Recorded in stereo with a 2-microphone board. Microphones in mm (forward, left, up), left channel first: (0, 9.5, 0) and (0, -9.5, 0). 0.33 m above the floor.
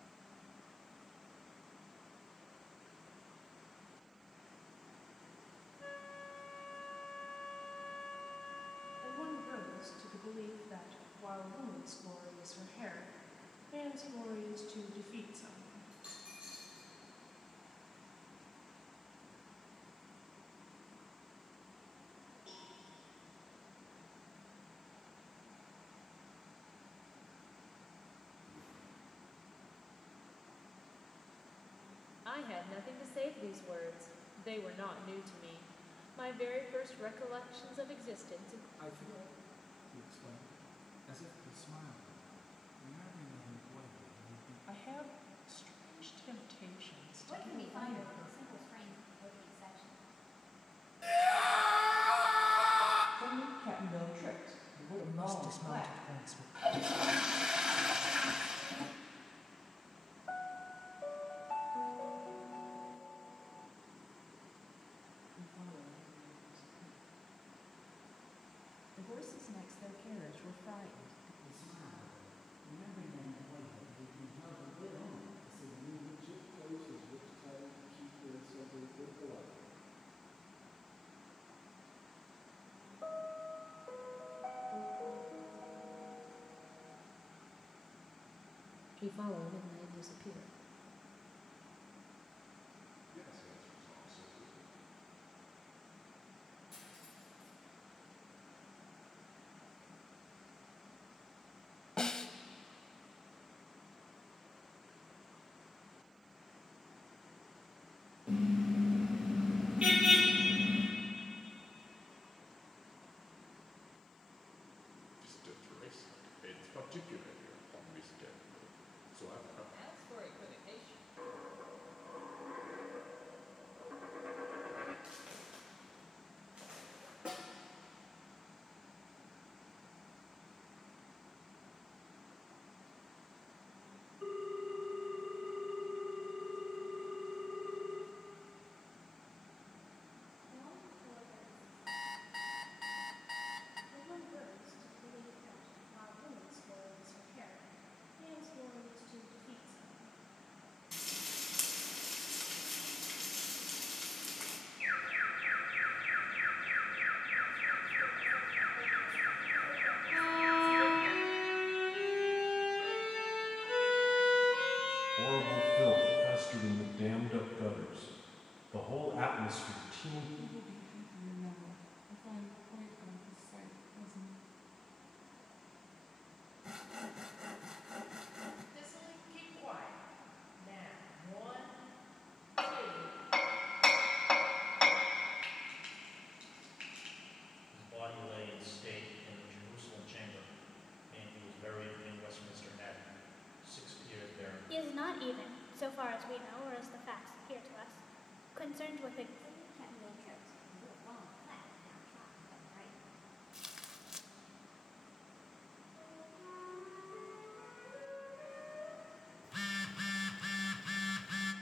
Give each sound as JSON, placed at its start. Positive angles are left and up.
{"t": 5.8, "sound": "a flute", "side_deg": 60, "distance_m": 1.6}
{"t": 9.0, "sound": "a woman speaking", "side_deg": -20, "distance_m": 2.5}
{"t": 15.9, "sound": "a dropped coin", "side_deg": -80, "distance_m": 4.5}
{"t": 22.5, "sound": "a cowbell", "side_deg": -45, "distance_m": 6.5}
{"t": 28.5, "sound": "an explosion", "side_deg": -40, "distance_m": 6.0}
{"t": 32.2, "sound": "a woman speaking", "side_deg": -20, "distance_m": 0.9}
{"t": 38.8, "sound": "a man speaking", "side_deg": -5, "distance_m": 3.0}
{"t": 41.4, "sound": "a man speaking", "side_deg": 10, "distance_m": 2.5}
{"t": 44.7, "sound": "a woman speaking", "side_deg": 25, "distance_m": 1.5}
{"t": 47.3, "sound": "a woman speaking", "side_deg": -15, "distance_m": 3.0}
{"t": 51.0, "sound": "a scream", "side_deg": -15, "distance_m": 1.3}
{"t": 53.2, "sound": "a woman speaking", "side_deg": -50, "distance_m": 1.8}
{"t": 55.0, "sound": "a woman speaking", "side_deg": 0, "distance_m": 1.3}
{"t": 56.5, "sound": "a toilet flushing", "side_deg": -50, "distance_m": 0.9}
{"t": 60.3, "sound": "a piano", "side_deg": 60, "distance_m": 0.6}
{"t": 65.3, "sound": "a woman speaking", "side_deg": -75, "distance_m": 3.5}
{"t": 69.0, "sound": "a woman speaking", "side_deg": 40, "distance_m": 1.7}
{"t": 71.4, "sound": "a man speaking", "side_deg": -40, "distance_m": 6.5}
{"t": 76.2, "sound": "a man speaking", "side_deg": -25, "distance_m": 6.5}
{"t": 83.0, "sound": "a piano", "side_deg": -45, "distance_m": 2.5}
{"t": 89.0, "sound": "a woman speaking", "side_deg": -25, "distance_m": 1.1}
{"t": 93.1, "sound": "a man speaking", "side_deg": -15, "distance_m": 5.5}
{"t": 96.7, "sound": "cutlery clinking", "side_deg": -20, "distance_m": 6.0}
{"t": 102.0, "sound": "a snare drum", "side_deg": 40, "distance_m": 0.6}
{"t": 108.3, "sound": "a car horn", "side_deg": -85, "distance_m": 5.0}
{"t": 115.2, "sound": "a man speaking", "side_deg": 15, "distance_m": 3.5}
{"t": 119.7, "sound": "a man speaking", "side_deg": -40, "distance_m": 1.4}
{"t": 121.2, "sound": "a dropped coin", "side_deg": -85, "distance_m": 3.0}
{"t": 125.0, "sound": "footsteps", "side_deg": -85, "distance_m": 6.5}
{"t": 127.2, "sound": "a snare drum", "side_deg": -80, "distance_m": 5.0}
{"t": 134.2, "sound": "a ringtone", "side_deg": -45, "distance_m": 2.5}
{"t": 140.5, "sound": "a woman speaking", "side_deg": -70, "distance_m": 7.0}
{"t": 141.9, "sound": "an alarm clock", "side_deg": -10, "distance_m": 0.5}
{"t": 143.9, "sound": "a woman speaking", "side_deg": 15, "distance_m": 5.0}
{"t": 150.9, "sound": "frying", "side_deg": 0, "distance_m": 3.5}
{"t": 154.8, "sound": "an alarm", "side_deg": -15, "distance_m": 2.5}
{"t": 160.1, "sound": "a violin", "side_deg": -75, "distance_m": 2.5}
{"t": 165.2, "sound": "a man speaking", "side_deg": -40, "distance_m": 2.0}
{"t": 170.4, "sound": "a woman speaking", "side_deg": -30, "distance_m": 3.0}
{"t": 176.6, "sound": "sawing", "side_deg": -35, "distance_m": 0.8}
{"t": 178.7, "sound": "a woman speaking", "side_deg": 10, "distance_m": 5.5}
{"t": 182.6, "sound": "hammering", "side_deg": 35, "distance_m": 1.8}
{"t": 185.4, "sound": "frying", "side_deg": -70, "distance_m": 3.5}
{"t": 187.7, "sound": "a man speaking", "side_deg": 5, "distance_m": 5.5}
{"t": 194.7, "sound": "a woman speaking", "side_deg": 0, "distance_m": 1.2}
{"t": 199.4, "sound": "a woman speaking", "side_deg": -30, "distance_m": 2.0}
{"t": 203.5, "sound": "tearing paper", "side_deg": -25, "distance_m": 0.5}
{"t": 205.9, "sound": "a flute", "side_deg": -15, "distance_m": 5.0}
{"t": 209.4, "sound": "a phone buzzing", "side_deg": -5, "distance_m": 0.6}